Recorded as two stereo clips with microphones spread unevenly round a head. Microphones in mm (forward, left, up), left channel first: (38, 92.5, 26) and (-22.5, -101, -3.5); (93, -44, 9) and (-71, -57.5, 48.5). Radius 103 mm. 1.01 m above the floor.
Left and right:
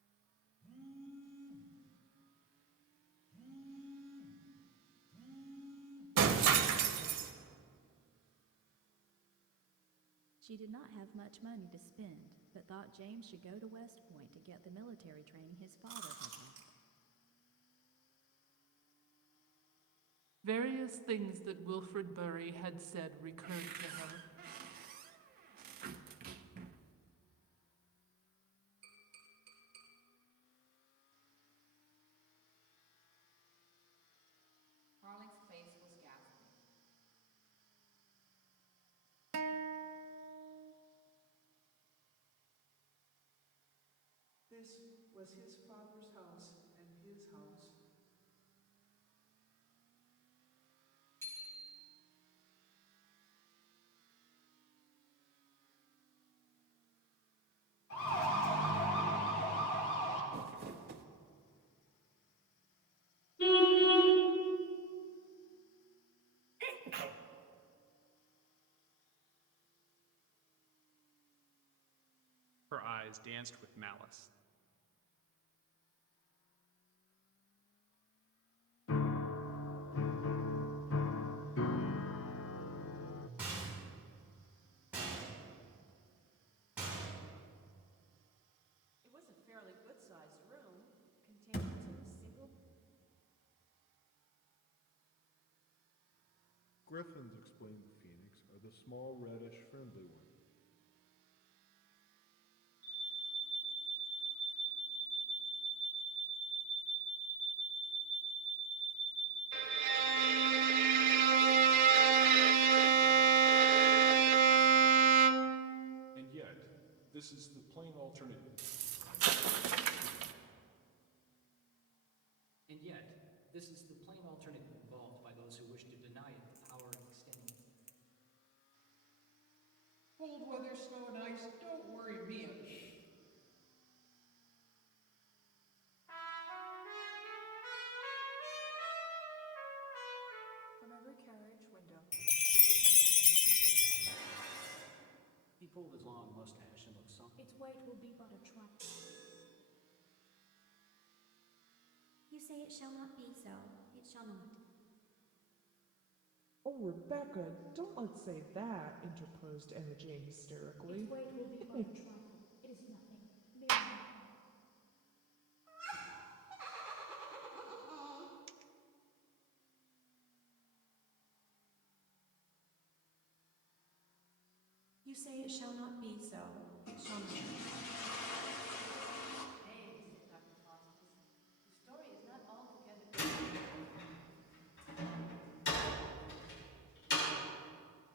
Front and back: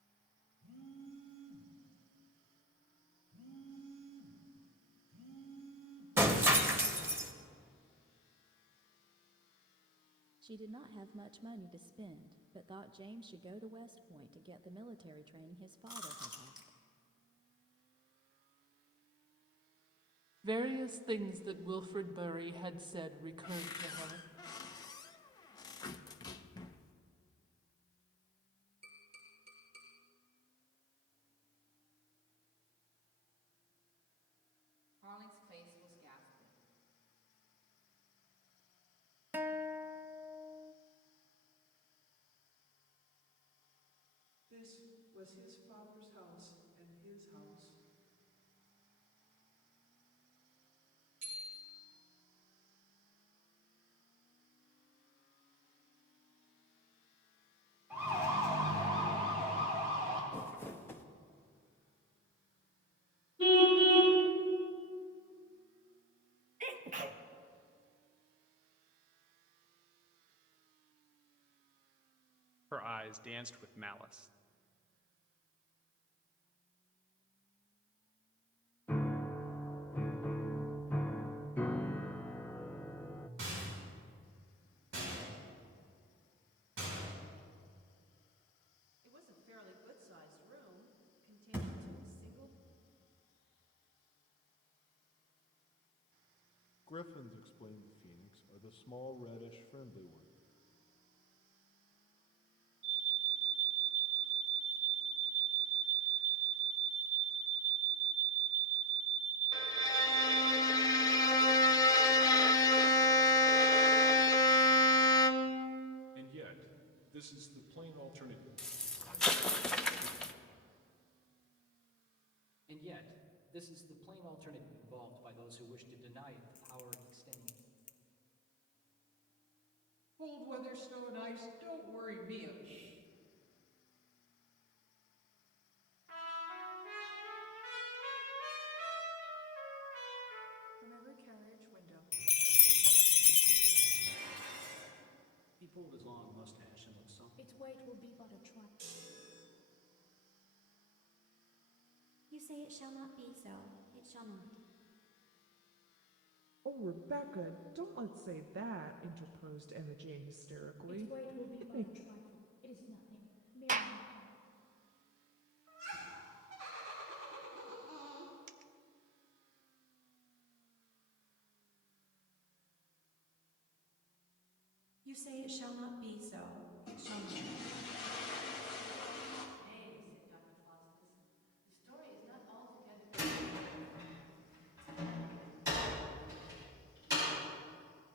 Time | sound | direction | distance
0.6 | a phone buzzing | 160° left | 1.9 m
6.2 | breaking glass | 105° right | 1.6 m
10.4 | a woman speaking | 110° right | 0.6 m
15.9 | chewing | 105° right | 3 m
20.4 | a woman speaking | 110° right | 0.8 m
23.4 | a cupboard door | 60° right | 0.8 m
28.8 | tapping | 120° right | 6 m
35.0 | a woman speaking | 150° right | 2.5 m
39.3 | a guitar | 100° right | 0.7 m
44.5 | a woman speaking | 175° left | 4 m
51.2 | a bicycle bell | 150° left | 4 m
57.9 | a siren | 100° left | 3.5 m
60.3 | crumpling | 70° right | 1.2 m
63.4 | a car horn | 120° left | 5 m
66.6 | a sneeze | 130° right | 1.2 m
72.7 | a man speaking | 90° right | 0.7 m
78.9 | a piano | 75° left | 0.6 m
83.4 | a rattle | 170° left | 7.5 m
89.0 | a woman speaking | straight behind | 2 m
91.5 | a thud | 110° left | 1.6 m
96.9 | a man speaking | 35° left | 0.7 m
102.8 | an alarm | 160° right | 4.5 m
109.5 | a violin | 70° right | 0.9 m
116.2 | a man speaking | straight behind | 1.6 m
118.6 | an explosion | 85° right | 1.0 m
122.7 | a man speaking | 110° right | 2.5 m
126.5 | a crack | 25° right | 0.8 m
130.2 | a woman speaking | 160° right | 3 m
132.6 | whispering | 125° left | 1.0 m
136.1 | a trumpet | 150° left | 5 m
140.8 | a woman speaking | 150° left | 1.5 m
142.1 | a chime | 20° left | 0.7 m
144.1 | dishes clattering | 145° left | 3.5 m
145.6 | a man speaking | 175° left | 1.9 m
147.4 | a woman speaking | 10° left | 0.9 m
148.8 | a chime | 175° left | 3.5 m
152.3 | a woman speaking | 130° right | 1.2 m
156.7 | a woman speaking | 165° right | 0.7 m
160.9 | a woman speaking | 50° left | 1.7 m
163.7 | a gunshot | 130° right | 0.7 m
165.7 | laughter | 170° left | 2.5 m
168.5 | a dropped coin | 170° right | 0.6 m
175.1 | a woman speaking | 175° right | 2.5 m
176.9 | a toilet flushing | 75° left | 2 m
179.6 | a woman speaking | 165° left | 6.5 m
183.1 | a door slam | 110° left | 6 m